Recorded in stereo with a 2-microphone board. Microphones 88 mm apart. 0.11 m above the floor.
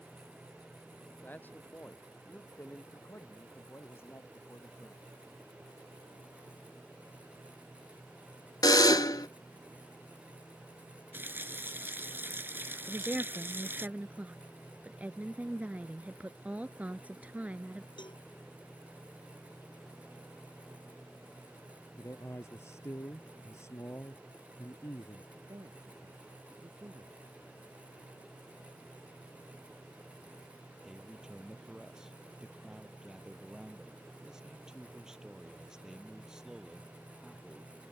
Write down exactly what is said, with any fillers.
That's the point. You've been in recording because one was left before the kill. It was therefore near seven o'clock, but Edmund's anxiety had put all thoughts of time out of... Their eyes were still and small and evil. Oh, they returned the caress. The crowd gathered around them, listening to her story as they moved slowly, happily,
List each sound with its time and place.
1.2 s a man speaking: 20° left (ahead or behind)
2.9 s a man speaking: 30° left (ahead or behind)
8.6 s a buzzer: 45° left (ahead or behind)
11.1 s a running tap: 25° right (ahead or behind)
12.9 s a woman speaking: 15° right (ahead or behind)
18.0 s a cowbell: 60° left (ahead or behind)
22.0 s a man speaking: 30° left (ahead or behind)
25.3 s a man speaking: 45° right (ahead or behind)
30.8 s a man speaking: 5° right (ahead or behind)